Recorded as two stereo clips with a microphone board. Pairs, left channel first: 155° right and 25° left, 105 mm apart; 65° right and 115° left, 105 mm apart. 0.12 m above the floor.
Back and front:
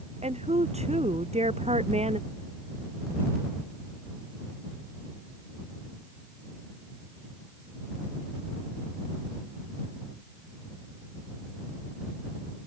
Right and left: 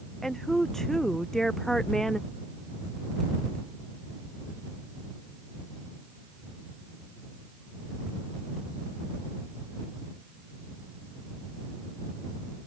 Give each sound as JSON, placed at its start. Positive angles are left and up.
{"t": 0.2, "sound": "a woman speaking", "azimuth_deg": 20}